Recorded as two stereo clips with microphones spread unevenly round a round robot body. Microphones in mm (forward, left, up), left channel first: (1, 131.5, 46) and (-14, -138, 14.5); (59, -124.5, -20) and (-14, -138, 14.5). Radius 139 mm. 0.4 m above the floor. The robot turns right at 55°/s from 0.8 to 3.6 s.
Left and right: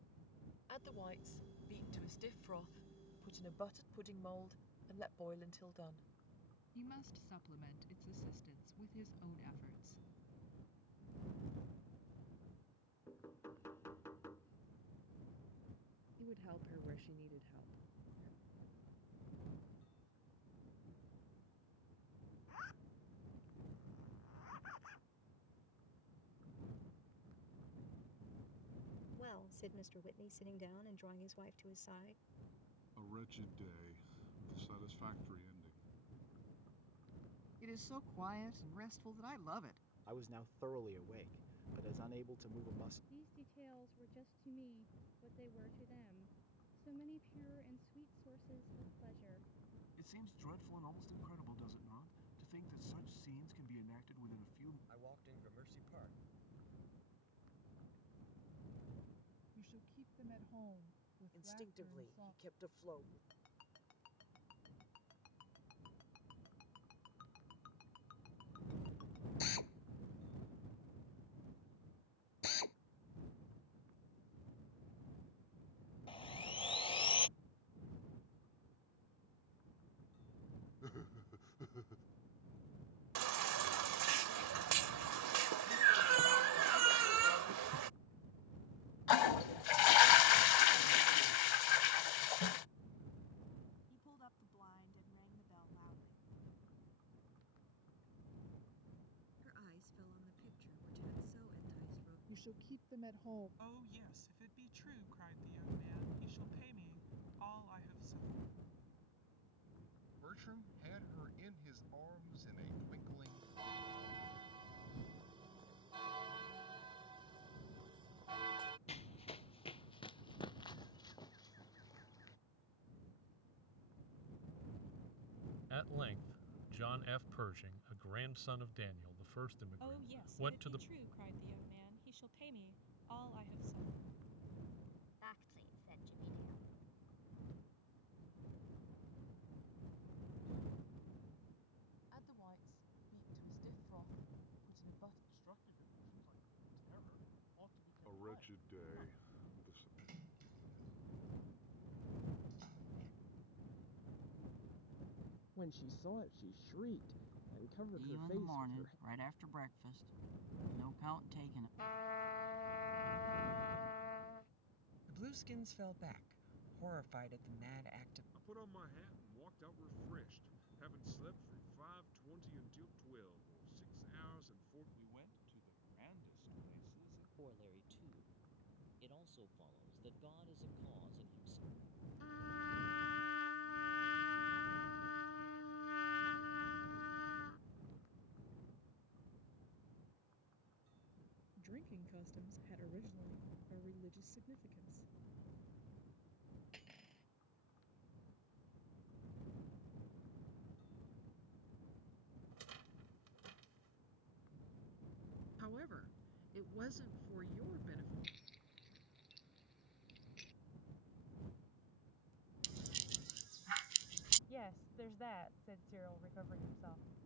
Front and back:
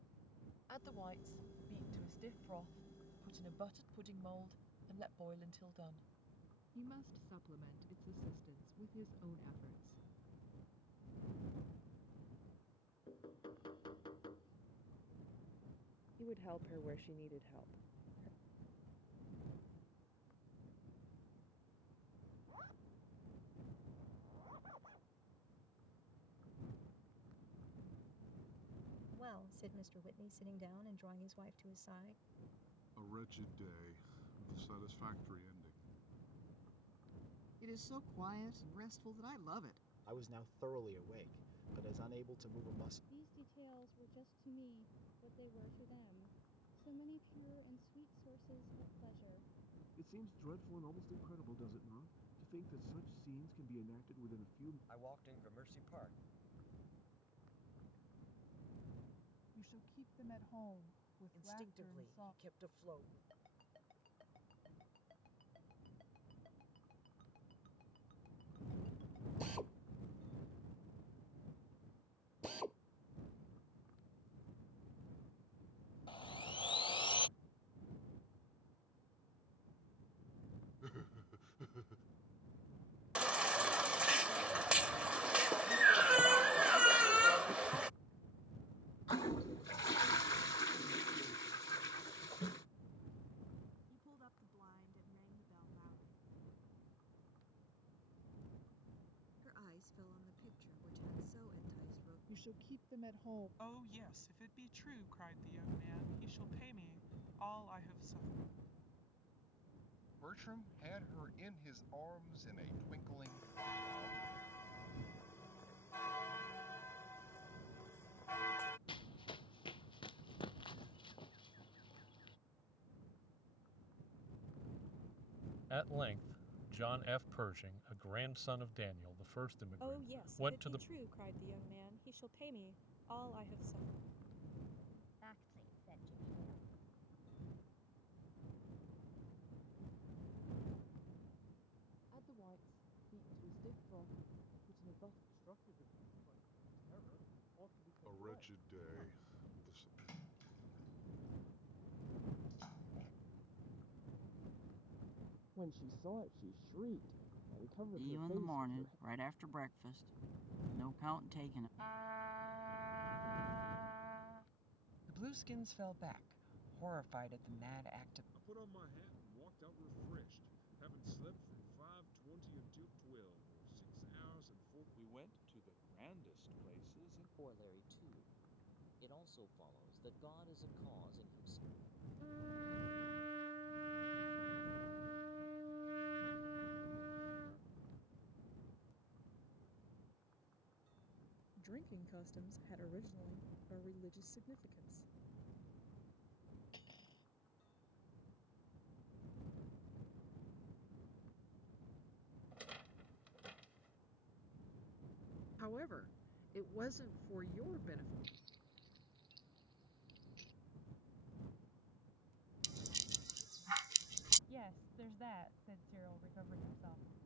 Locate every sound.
0.7 s a woman speaking: 15° left; by 6.1 s 170° left
6.8 s a woman speaking: 140° left
13.1 s knocking: 5° left
16.2 s a woman speaking: 50° right
22.5 s a zipper: 125° left
29.2 s a woman speaking: 150° left
33.0 s a man speaking: 160° right
37.6 s a man speaking: 175° right
40.1 s a man speaking: 150° right
43.1 s a woman speaking: straight ahead
50.0 s a man speaking: 85° left
54.9 s a man speaking: 50° right
59.5 s a woman speaking: 35° right
61.3 s a woman speaking: 165° left
63.3 s a ringtone: 115° left
69.4 s a drill: 100° left
76.1 s sawing: 15° left
80.8 s laughter: 15° left
83.2 s a baby crying: 80° right
89.1 s a toilet flushing: 85° left
93.9 s a woman speaking: 160° left
99.4 s a woman speaking: 145° right
102.3 s a woman speaking: 170° right
103.6 s a woman speaking: 60° right
110.2 s a man speaking: 60° right
113.2 s a bell: 25° right
118.9 s running footsteps: 20° left; by 122.4 s 10° left
125.7 s a man speaking: 115° right
129.8 s a woman speaking: 115° right
135.2 s a woman speaking: 80° left
142.1 s a woman speaking: 80° left
145.3 s a man speaking: 90° left
148.1 s a man speaking: straight ahead
150.0 s a splash: 40° right
155.6 s a woman speaking: 140° left
158.0 s a man speaking: 100° right
161.8 s a trumpet: 145° left
165.1 s a woman speaking: 145° right
168.3 s a man speaking: straight behind
174.9 s a man speaking: 80° right
177.4 s a man speaking: 25° right
182.2 s a trumpet: 130° left
191.6 s a woman speaking: 30° right
196.7 s cutlery clinking: 5° right
202.5 s a rattle: 80° right
205.6 s a woman speaking: 45° right
208.2 s keys jangling: 175° left
212.6 s a rattle: 145° right
214.5 s a woman speaking: 170° left